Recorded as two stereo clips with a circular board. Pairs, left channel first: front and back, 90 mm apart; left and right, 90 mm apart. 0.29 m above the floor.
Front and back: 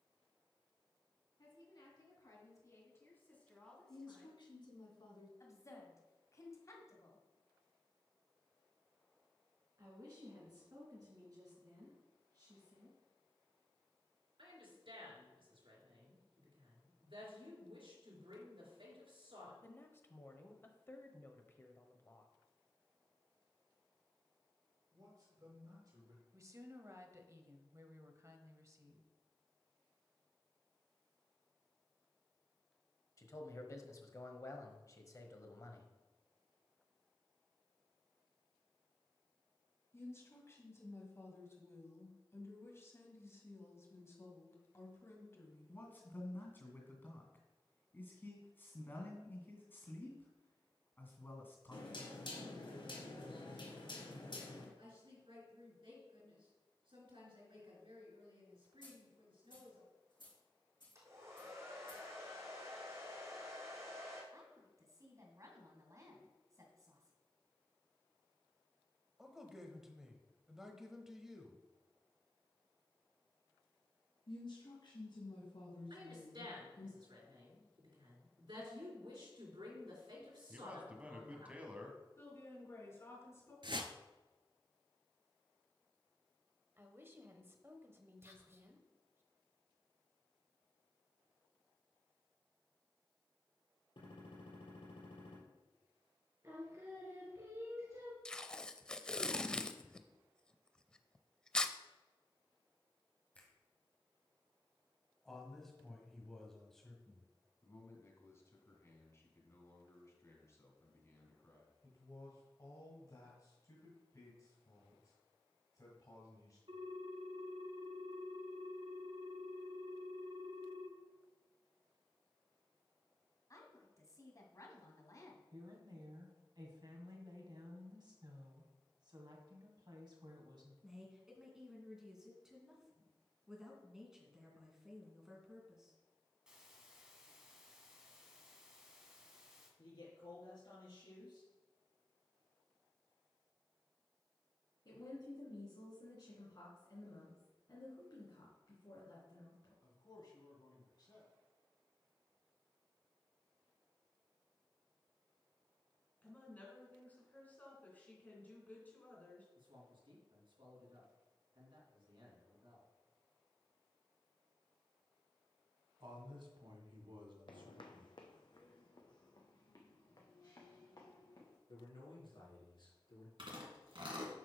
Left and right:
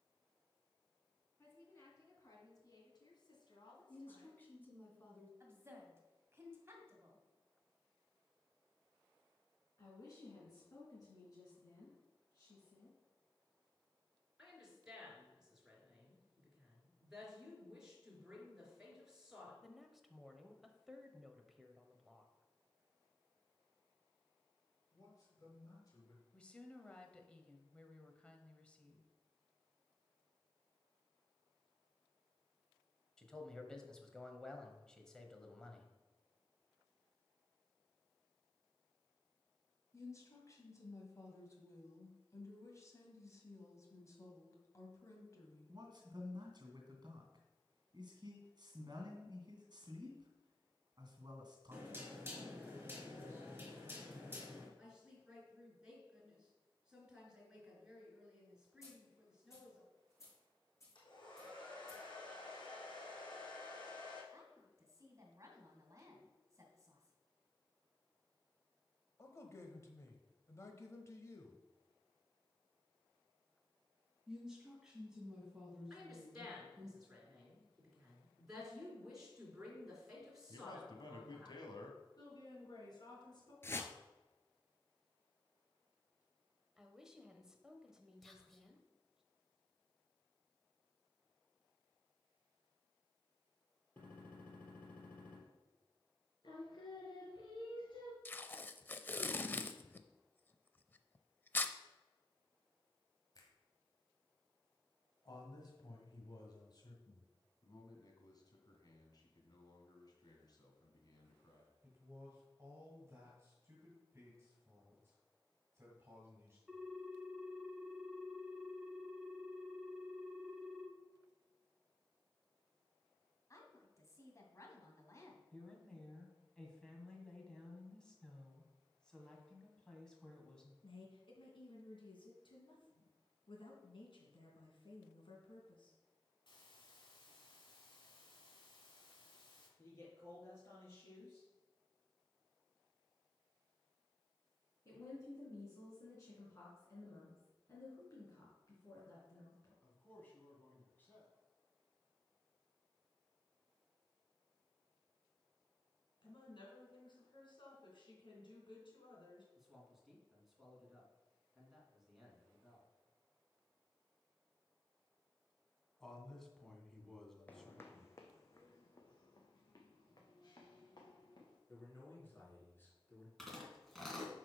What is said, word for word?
Has he been acting a part of his behavior to your sister all this time? The instructions of my father. Absurd. Contemptible. I wish you hadn't spoken to me just then, she said. I understand, Missus Redmayne, he began, that you wish to bring the fate of Sodom. The next morning, a third note appeared on the block. What's the matter with... We soon arrived at Egan, where we were kindly received. She told me her business was going well and she had saved a little money. The instructions in my father's will, under which Sandy Seal has been sold, are peremptory. What's the matter with the dog? Is he smelling in his sleep, as well as talking? I sleep right through, thank goodness. Sometimes I wake up very early and scream before the snow is up. I want to see them running on the land, said the saucy. Uncle gave him to me, and I give him to you. The instructions in my father's... I understand, Missus Redmayne, he began, that you wish to bring the fate of Sodom... You must have been a good tailor. Sylvia and Grace often spoke. I wish you hadn't spoken to me just then. On this point, he was uncertain. The moment Nicholas took her hand, she could no longer restrain herself and began to cry. It was all that stupid pig's fault, said Pausanias. I'd like to see them running on the land. Here and there, a family lay down in the snow, selecting a place where it was... Nay, it may even reduce it to nothing, without nature thereby failing of her purpose. Did he get coal dust on his shoes? It went through the measles and the chicken pox and the mumps and the whooping cough before it left them. Of course you are going to accept. Emma never thinks of herself if she can do good to others. The swamp was deep and swallowed it up, and that was the end of the bell. On this point, he was uncertain. There were no anxieties. There were...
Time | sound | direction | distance
1.4 | a woman speaking | 30° left | 3.5 m
3.9 | a woman speaking | 25° left | 2 m
5.4 | a woman speaking | 35° right | 2 m
9.8 | a woman speaking | 135° left | 3 m
14.4 | a woman speaking | 170° right | 4 m
19.6 | a woman speaking | 5° right | 0.9 m
24.9 | a man speaking | 140° left | 4.5 m
26.3 | a woman speaking | 160° left | 1.0 m
33.2 | a man speaking | 10° left | 1.2 m
39.9 | a woman speaking | 50° left | 2 m
45.7 | a man speaking | 60° right | 2.0 m
51.7 | knocking | 20° right | 3 m
54.8 | a woman speaking | 170° right | 4 m
58.8 | a dropped coin | 35° left | 4 m
61.0 | a hair dryer | 125° left | 3 m
64.3 | a woman speaking | 135° right | 2.5 m
69.2 | a man speaking | 100° left | 1.0 m
74.3 | a woman speaking | 5° right | 2 m
75.9 | a woman speaking | 170° right | 4 m
80.5 | a man speaking | 110° left | 1.6 m
82.2 | a woman speaking | 55° left | 3.5 m
83.6 | a whoosh | 150° left | 0.7 m
86.8 | a woman speaking | 165° right | 1.1 m
88.2 | whispering | 175° left | 1.2 m
94.0 | a gunshot | 20° left | 4 m
96.4 | singing | 125° left | 2.5 m
98.2 | tape being pulled | 65° left | 0.5 m
103.3 | a finger snap | 70° left | 1.7 m
105.2 | a man speaking | 85° left | 1.6 m
107.6 | a man speaking | 55° left | 2.5 m
111.8 | a man speaking | 40° right | 2.5 m
116.7 | a ringtone | 170° right | 0.6 m
123.5 | a woman speaking | 45° left | 1.8 m
125.5 | a woman speaking | 170° left | 2 m
130.8 | a woman speaking | 100° left | 2.5 m
136.5 | a hiss | 100° left | 2 m
139.8 | a man speaking | 40° left | 4 m
144.8 | a woman speaking | 40° left | 3 m
149.8 | a man speaking | 25° left | 2.5 m
156.2 | a woman speaking | 70° left | 3.5 m
159.6 | a man speaking | 175° right | 3 m
166.0 | a man speaking | 175° left | 1.9 m
167.5 | footsteps | 20° left | 0.7 m
171.7 | a man speaking | 25° left | 4 m
173.4 | chewing | straight behind | 2.5 m